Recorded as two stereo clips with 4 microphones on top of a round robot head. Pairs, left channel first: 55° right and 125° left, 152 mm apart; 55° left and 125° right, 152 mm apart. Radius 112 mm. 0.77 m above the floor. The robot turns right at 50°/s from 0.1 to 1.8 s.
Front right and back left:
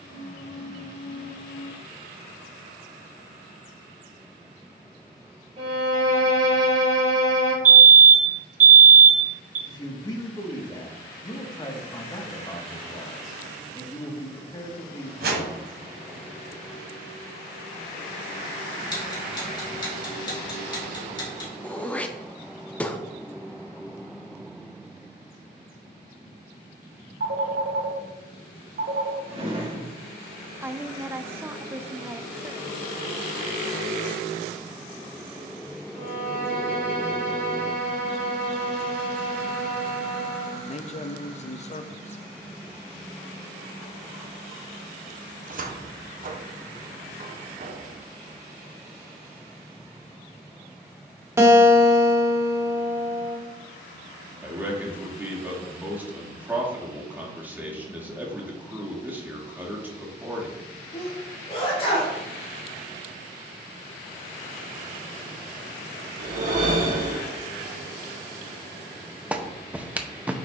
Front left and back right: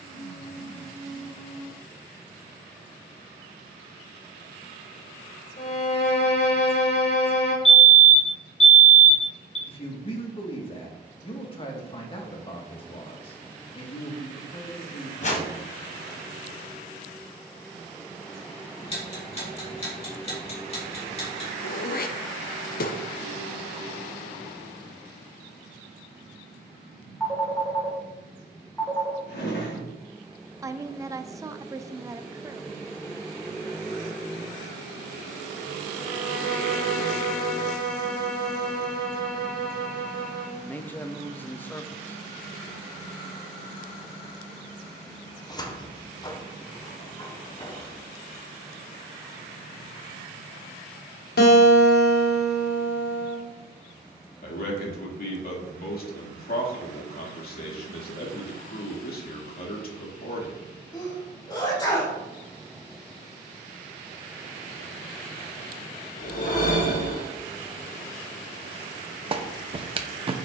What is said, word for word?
If you really believe that, you will try to find out about his laws, and you will be prepared to be wrong. I mean that I saw everything that occurred. Nature moves in circles. I reckon it would be about the most unprofitable conversation as ever the crew of this here cutter took a part in.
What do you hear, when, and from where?
5.6 s a violin: 80° left, 4 m
7.7 s a fire alarm: 95° left, 4.5 m
9.7 s a man speaking: 5° left, 1.8 m
15.2 s a whoosh: 100° left, 1.5 m
18.9 s ticking: 5° left, 3.5 m
21.6 s throat clearing: 25° left, 0.7 m
27.2 s a phone ringing: 135° left, 2 m
29.3 s a drawer: 70° left, 3 m
30.6 s a woman speaking: 175° right, 0.7 m
35.9 s a violin: 140° left, 3.5 m
40.6 s a man speaking: 20° right, 0.6 m
45.3 s a cupboard door: 115° left, 1.1 m
51.4 s a guitar: 50° left, 1.5 m
54.4 s a man speaking: 50° left, 2.5 m
60.9 s a sneeze: 5° right, 3 m
66.2 s a whoosh: 90° left, 2 m
69.3 s a clap: 160° right, 0.9 m